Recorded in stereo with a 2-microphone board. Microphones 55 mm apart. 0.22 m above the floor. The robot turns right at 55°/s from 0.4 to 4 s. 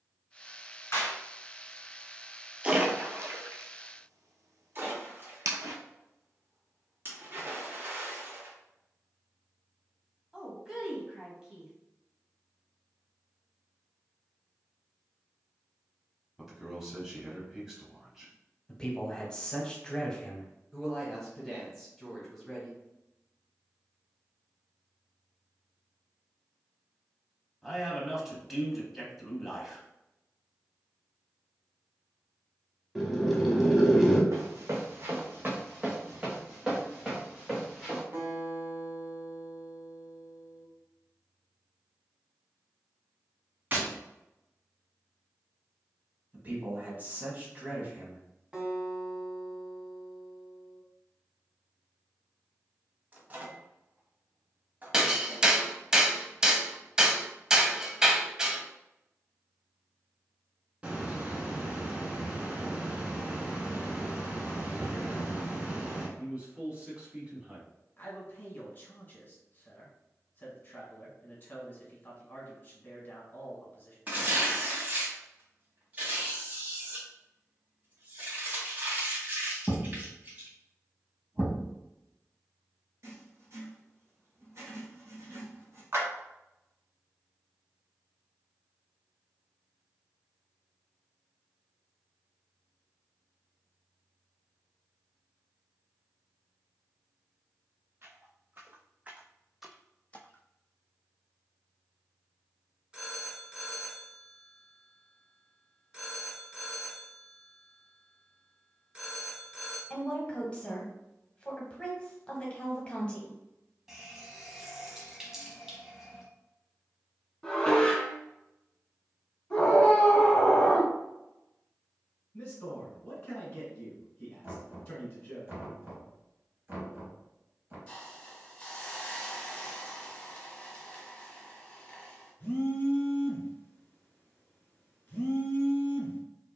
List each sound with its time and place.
0.9 s a clap: 55° left (ahead or behind), 1.7 m; by 1.2 s 50° left (ahead or behind), 1.7 m
2.6 s a splash: 20° right (ahead or behind), 0.8 m; by 5.8 s 85° right, 0.8 m
4.8 s a splash: 40° right (ahead or behind), 1.9 m
10.3 s a woman speaking: 15° right (ahead or behind), 1.0 m
16.4 s a man speaking: 10° right (ahead or behind), 1.0 m
18.7 s a man speaking: 15° left (ahead or behind), 1.1 m
20.7 s a woman speaking: 5° left (ahead or behind), 1.3 m
27.6 s a man speaking: 5° right (ahead or behind), 1.2 m
33.0 s boiling: 5° right (ahead or behind), 0.8 m
34.3 s running footsteps: 65° right (ahead or behind), 1.1 m; by 38.0 s centre (ahead or behind), 2 m
38.1 s a guitar: 45° right (ahead or behind), 1.3 m
43.7 s tapping: 35° right (ahead or behind), 1.1 m
46.3 s a man speaking: 35° right (ahead or behind), 1.3 m
48.5 s a guitar: 15° right (ahead or behind), 1.2 m
53.1 s a microwave: 35° right (ahead or behind), 0.9 m
54.9 s hammering: 15° right (ahead or behind), 0.6 m
60.8 s a hiss: 20° right (ahead or behind), 1.0 m
66.2 s a man speaking: 25° right (ahead or behind), 1.7 m
68.0 s a man speaking: 35° left (ahead or behind), 1.5 m
74.1 s tearing paper: 30° right (ahead or behind), 1.8 m
79.7 s a thud: 45° right (ahead or behind), 1.8 m
83.0 s writing: 60° right (ahead or behind), 1.4 m
85.9 s a clap: 50° right (ahead or behind), 1.4 m
98.0 s footsteps: 45° right (ahead or behind), 1.2 m; by 100.5 s 40° left (ahead or behind), 0.6 m
102.9 s a phone ringing: 20° right (ahead or behind), 1.2 m
109.9 s a woman speaking: 20° left (ahead or behind), 1.2 m
113.9 s a running tap: 10° right (ahead or behind), 1.1 m
117.4 s dishes clattering: 15° left (ahead or behind), 1.2 m
119.5 s a scream: 15° left (ahead or behind), 1.1 m
122.3 s a man speaking: 25° left (ahead or behind), 2.0 m
124.4 s knocking: 35° right (ahead or behind), 1.9 m
127.9 s a hiss: 20° left (ahead or behind), 1.2 m
132.4 s a phone buzzing: 30° left (ahead or behind), 1.2 m